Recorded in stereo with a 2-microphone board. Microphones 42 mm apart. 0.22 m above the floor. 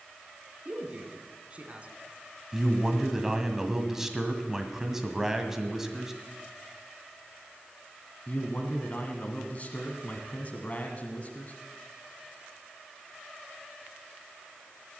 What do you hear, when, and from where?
0.7 s a man speaking: 30° right (ahead or behind), 1.8 m
2.5 s a man speaking: 10° right (ahead or behind), 1.5 m
8.3 s a man speaking: 35° left (ahead or behind), 1.4 m